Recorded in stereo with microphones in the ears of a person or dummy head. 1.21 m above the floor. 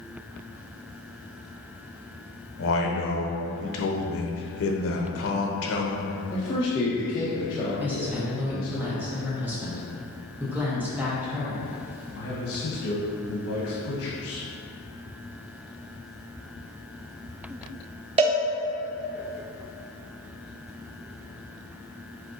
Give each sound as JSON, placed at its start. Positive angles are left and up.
{"t": 2.6, "sound": "a man speaking", "side_deg": 60, "distance_m": 0.7}
{"t": 6.3, "sound": "a man speaking", "side_deg": 20, "distance_m": 0.8}
{"t": 7.8, "sound": "a woman speaking", "side_deg": -10, "distance_m": 0.9}
{"t": 12.2, "sound": "a man speaking", "side_deg": 60, "distance_m": 0.9}
{"t": 18.2, "sound": "a cowbell", "side_deg": -30, "distance_m": 0.5}